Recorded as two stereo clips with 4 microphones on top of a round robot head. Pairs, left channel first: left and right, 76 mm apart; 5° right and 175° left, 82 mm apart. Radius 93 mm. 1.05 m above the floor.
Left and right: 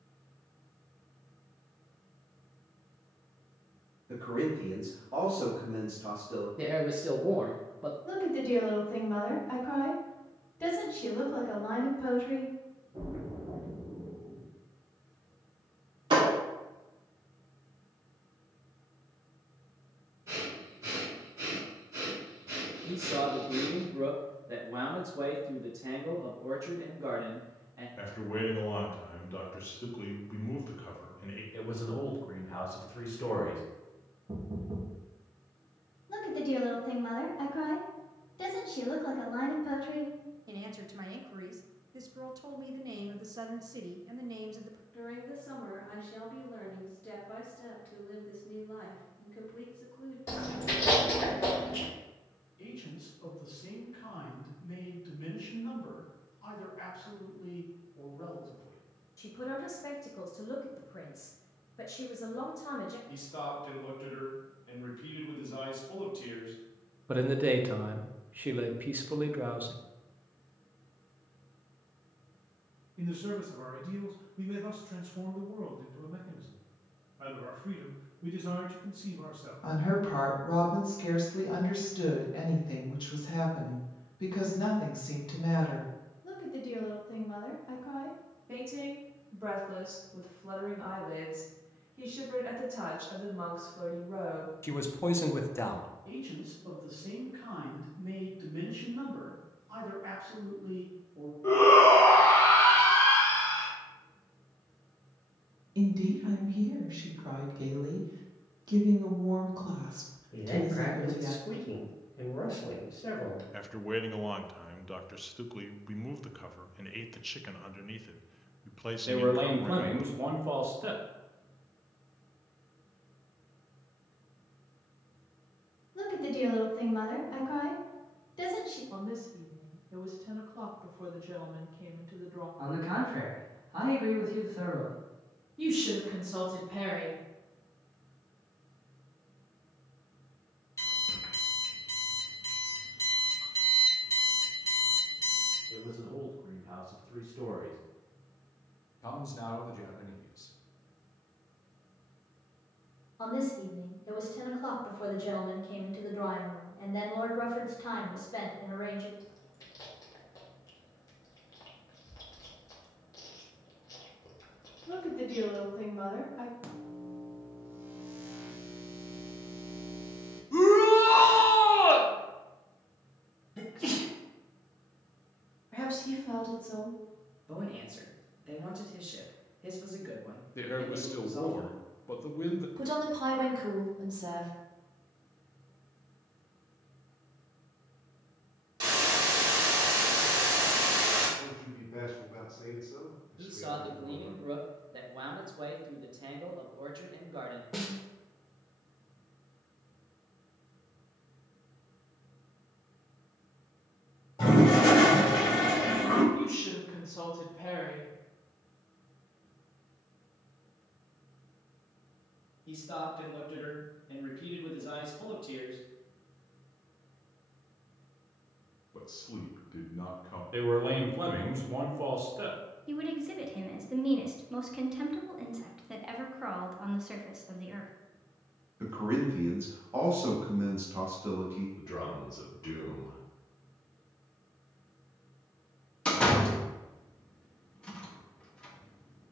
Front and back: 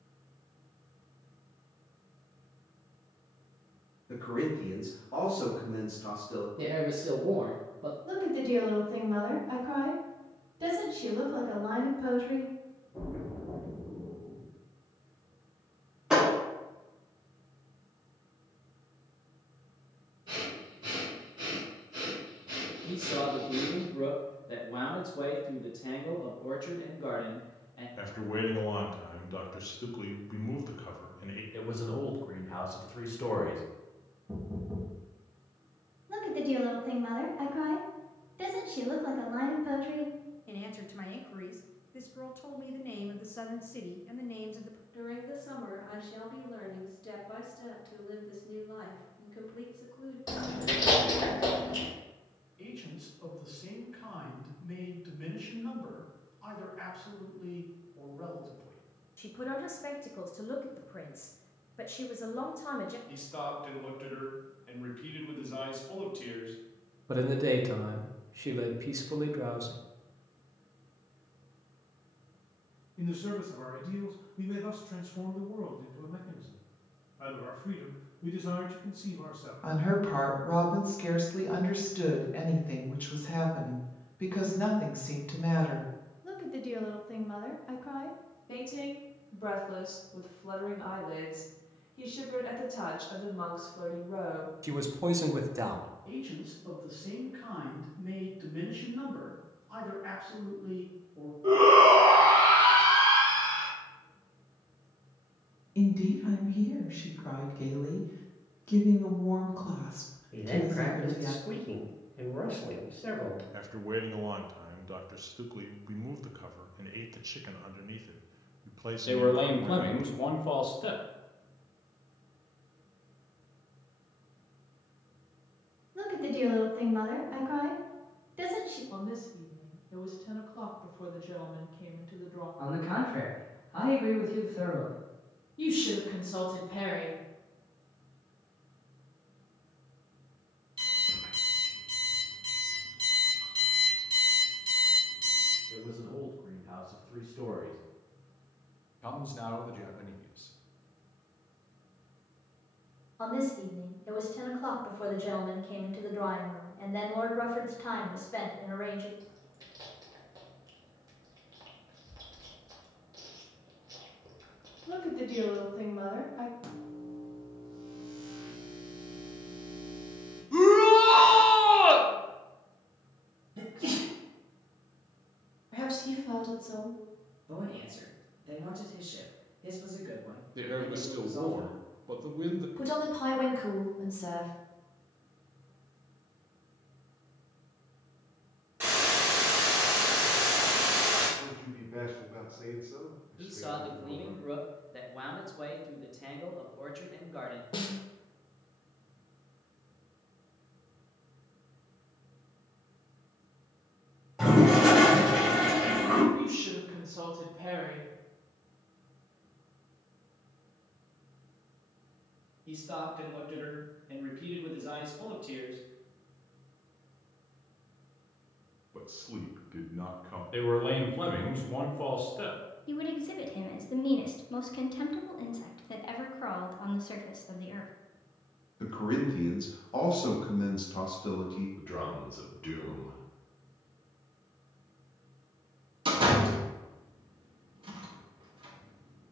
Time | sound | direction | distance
4.1 | a man speaking | 45° right | 1.6 m
6.6 | a man speaking | 165° right | 0.5 m
8.1 | a woman speaking | 155° left | 1.9 m
12.9 | a splash | 70° right | 1.8 m
16.1 | a thud | 100° right | 0.7 m
20.3 | breathing | 135° right | 1.7 m
22.8 | a man speaking | 40° right | 1.1 m
28.0 | a man speaking | 35° left | 0.9 m
31.5 | a man speaking | 45° left | 1.3 m
34.3 | knocking | 120° right | 0.7 m
36.1 | a woman speaking | 105° left | 1.2 m
40.5 | a woman speaking | 65° right | 0.6 m
44.9 | a woman speaking | 20° left | 1.5 m
50.3 | chewing | 30° left | 1.8 m
52.6 | a man speaking | 80° left | 2.0 m
59.2 | a man speaking | 55° left | 0.5 m
63.1 | a man speaking | 70° left | 1.4 m
67.1 | a man speaking | 150° right | 0.6 m
73.0 | a man speaking | 60° right | 0.8 m
79.6 | a woman speaking | 65° left | 0.9 m
86.2 | a woman speaking | 75° left | 0.5 m
88.5 | a woman speaking | 30° right | 1.3 m
94.6 | a man speaking | 135° left | 0.6 m
96.0 | a man speaking | 115° right | 1.5 m
101.4 | a shout | 145° left | 1.6 m
105.8 | a woman speaking | 65° right | 1.1 m
110.3 | a man speaking | 60° left | 1.4 m
113.5 | a man speaking | straight behind | 0.5 m
119.1 | a man speaking | 30° right | 0.5 m
126.0 | a woman speaking | 110° left | 1.4 m
128.9 | a woman speaking | 40° right | 1.1 m
132.6 | a man speaking | 60° right | 1.8 m
135.6 | a woman speaking | 5° right | 1.0 m
140.8 | an alarm clock | 140° left | 1.0 m
145.7 | a man speaking | 130° right | 1.5 m
149.0 | a man speaking | 60° left | 0.8 m
153.2 | a woman speaking | 55° left | 1.6 m
159.2 | chewing | 130° left | 0.8 m
164.9 | a woman speaking | 25° left | 1.7 m
166.6 | a microwave | 155° right | 0.7 m
170.5 | a shout | 65° left | 0.8 m
173.6 | a sneeze | 170° left | 0.9 m
175.7 | a woman speaking | 20° left | 1.3 m
177.5 | a man speaking | 170° right | 1.1 m
180.6 | a man speaking | 145° left | 0.7 m
182.8 | a woman speaking | 70° right | 1.1 m
188.8 | a hiss | 115° right | 1.3 m
191.4 | a man speaking | 110° left | 1.3 m
193.4 | a man speaking | 95° right | 0.8 m
197.7 | a snare drum | straight ahead | 0.5 m
204.4 | a toilet flushing | 85° left | 1.5 m
206.3 | a woman speaking | 140° left | 0.8 m
212.7 | a man speaking | 100° left | 1.2 m
218.9 | a man speaking | 105° left | 0.7 m
220.5 | a man speaking | 65° right | 0.9 m
222.9 | a woman speaking | 10° right | 0.7 m
228.8 | a man speaking | 30° right | 0.9 m
231.8 | a man speaking | 60° left | 1.0 m
236.1 | a door slam | 165° left | 0.9 m